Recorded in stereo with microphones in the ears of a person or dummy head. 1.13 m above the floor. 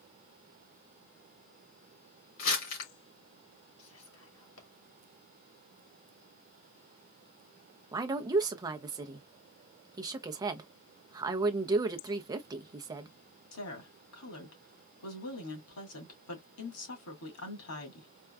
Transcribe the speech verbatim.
Why don't you supply the city? He shook his head. I wouldn't do it at three fifty, he said. Sarah, colored, was willing and pleasant, but insufferably untidy.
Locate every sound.
2.4 s crumpling: 75° left (ahead or behind), 2.5 m
3.8 s whispering: 80° left, 1.6 m
7.9 s a woman speaking: 15° right (ahead or behind), 0.6 m
13.5 s a woman speaking: 80° left, 2.5 m